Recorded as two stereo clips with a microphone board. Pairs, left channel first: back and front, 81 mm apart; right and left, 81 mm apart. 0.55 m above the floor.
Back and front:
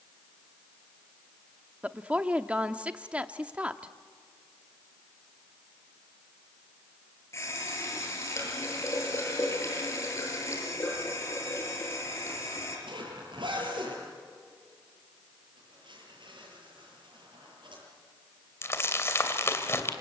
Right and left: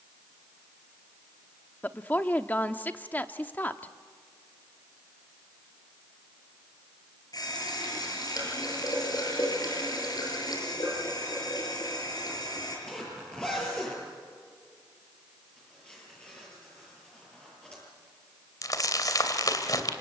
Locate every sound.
1.8 s a woman speaking: 55° right, 0.9 m
7.3 s a running tap: 130° right, 7 m
12.9 s a zipper: 10° right, 8.5 m
18.6 s crumpling: 125° right, 2.5 m